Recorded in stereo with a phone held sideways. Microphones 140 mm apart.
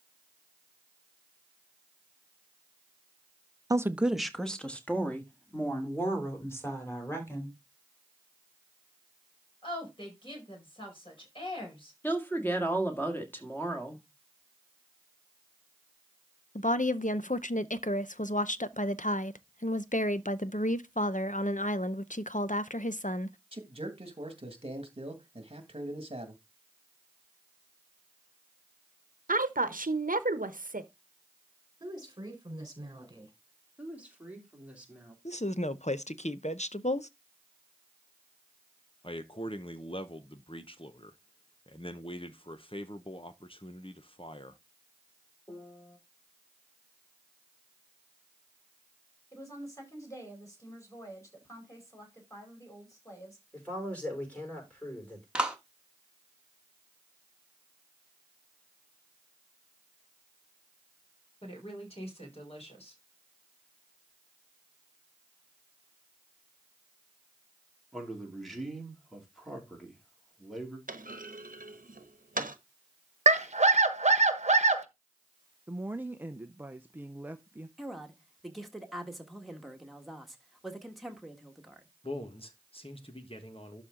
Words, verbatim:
Tells a goodish Crystal story, more'n war wrote inside, I reckon. Oh, they give themselves such airs. He'll forget all about it tomorrow. The body of the unfortunate Icarus was washed up by the tide, and was buried by the bereaved father on an island which he called after his son. Chip jerked his horse to a standstill and half turned in the saddle. I thought she never was sick. Who is free from this malady? Who is free from this malady? This is no place to keep vegetables. I accordingly leveled the breech loader, and then waited for a favorable opportunity to fire. It was on the second day of the steamer's voyage that Pompey selected five of the old slaves. It follows that we cannot prove that... But it really tasted delicious. Under the regime of property, labor... The morning ended by its being left behind. Herod, the gifted abbess of Hohenberg in Alsace, was a contemporary of Hildegard. Bones seems to be getting on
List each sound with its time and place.
3.7 s a woman speaking: 25° right (ahead or behind), 0.5 m; by 7.6 s 20° left (ahead or behind), 4 m
9.6 s a woman speaking: 40° left (ahead or behind), 4.5 m
12.0 s a woman speaking: 15° left (ahead or behind), 1.9 m
16.6 s a woman speaking: 65° left (ahead or behind), 0.6 m
23.5 s a man speaking: 40° right (ahead or behind), 2.0 m
29.3 s a woman speaking: 75° right (ahead or behind), 1.0 m
31.8 s a woman speaking: 30° right (ahead or behind), 4 m
33.8 s a woman speaking: 10° right (ahead or behind), 3 m
35.2 s a woman speaking: 55° left (ahead or behind), 0.6 m
39.0 s a man speaking: 40° left (ahead or behind), 0.6 m
45.5 s a piano: 25° left (ahead or behind), 6 m
49.3 s a woman speaking: 20° left (ahead or behind), 4.5 m
53.5 s a man speaking: 10° left (ahead or behind), 5 m
55.4 s a clap: 5° right (ahead or behind), 1.2 m
61.4 s a woman speaking: 45° left (ahead or behind), 3.5 m
67.9 s a man speaking: centre (ahead or behind), 2.5 m
70.9 s a clunk: 75° right (ahead or behind), 0.9 m
73.3 s a scream: 55° right (ahead or behind), 1.2 m
75.7 s a woman speaking: 15° right (ahead or behind), 0.6 m
77.8 s a woman speaking: centre (ahead or behind), 1.6 m
82.0 s a man speaking: 40° left (ahead or behind), 1.4 m